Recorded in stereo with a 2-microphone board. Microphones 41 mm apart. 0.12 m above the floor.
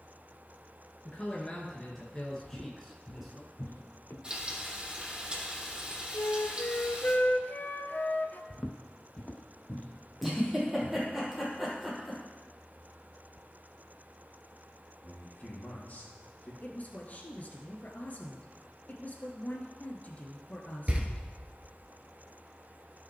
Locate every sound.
1.1 s a man speaking: 30° left (ahead or behind), 2 m; by 3.4 s 10° right (ahead or behind), 1.7 m
2.4 s footsteps: 75° left (ahead or behind), 4 m; by 4.1 s 85° left, 3 m
4.2 s frying: 25° right (ahead or behind), 3 m
6.1 s a flute: 55° left (ahead or behind), 0.8 m
8.5 s footsteps: 10° left (ahead or behind), 0.7 m; by 11.0 s 35° left (ahead or behind), 3 m
10.2 s a giggle: 5° right (ahead or behind), 3 m
15.0 s a man speaking: 45° left (ahead or behind), 3 m
16.6 s a woman speaking: 40° left (ahead or behind), 1.7 m
20.9 s a door slam: 35° right (ahead or behind), 1.6 m